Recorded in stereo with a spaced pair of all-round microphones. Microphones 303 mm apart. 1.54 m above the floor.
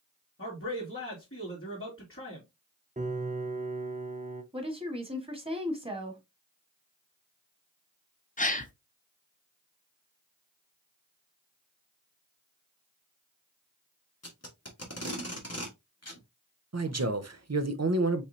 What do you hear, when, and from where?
0.4 s a man speaking: 45° left (ahead or behind), 2 m
3.0 s a piano: 25° right (ahead or behind), 0.6 m
4.5 s a woman speaking: 20° right (ahead or behind), 1.4 m
8.4 s a gasp: 25° left (ahead or behind), 0.7 m
14.2 s tape being pulled: 55° left (ahead or behind), 1.4 m
16.7 s a man speaking: 55° right (ahead or behind), 0.7 m